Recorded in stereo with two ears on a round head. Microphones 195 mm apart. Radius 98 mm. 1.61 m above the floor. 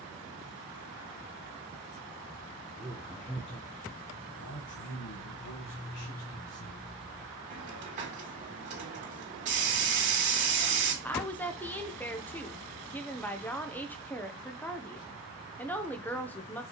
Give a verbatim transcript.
Look, I heard that large view rose in the ship's heads. I was at the Inn Fair too, given by John H. Parrott for Guardian, and only girls with muscles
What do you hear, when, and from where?
2.8 s a man speaking: centre (ahead or behind), 1.4 m; by 6.8 s 70° left (ahead or behind), 3 m
7.5 s a hiss: 40° right (ahead or behind), 2.5 m
11.0 s a woman speaking: 10° left (ahead or behind), 0.9 m